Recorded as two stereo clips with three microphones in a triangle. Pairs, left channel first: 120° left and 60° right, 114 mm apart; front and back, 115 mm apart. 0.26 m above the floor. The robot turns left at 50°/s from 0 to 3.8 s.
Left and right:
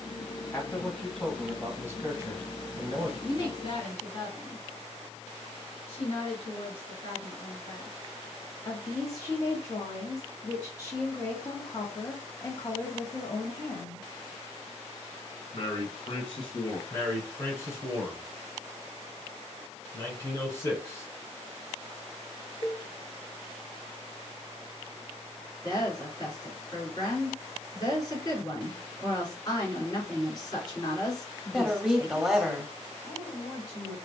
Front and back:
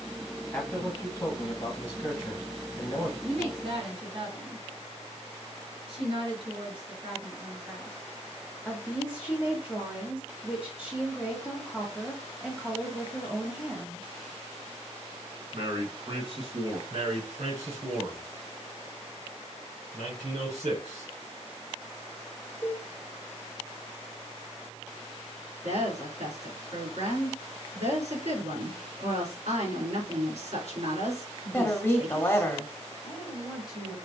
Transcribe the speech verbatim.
After what you told me about Miss Gertrude, and knowing... Phoenix nodded to Dublin. She nodded towards the fragment on the bed. Of these she made drawings, which she engraved on copper and colored with her own hand. Mary Frances Warren. Mary Frances Warren. nineteen oh six. There's a festive program. There's a good one, or else I know nothing of such matters. Better read the letter. I don't want to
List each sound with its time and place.
0.5 s a man speaking: 50° left, 1.2 m; by 3.1 s 80° right, 1.2 m
3.2 s a woman speaking: 175° right, 2 m; by 8.0 s 155° left, 2 m
8.7 s a woman speaking: 100° left, 1.3 m
15.5 s a man speaking: 150° left, 2.5 m
16.9 s a man speaking: 175° right, 3 m
22.6 s a cowbell: 105° left, 1.1 m
25.6 s a woman speaking: 175° left, 2.5 m
31.5 s a woman speaking: 20° left, 1.0 m
33.0 s a woman speaking: 95° left, 1.9 m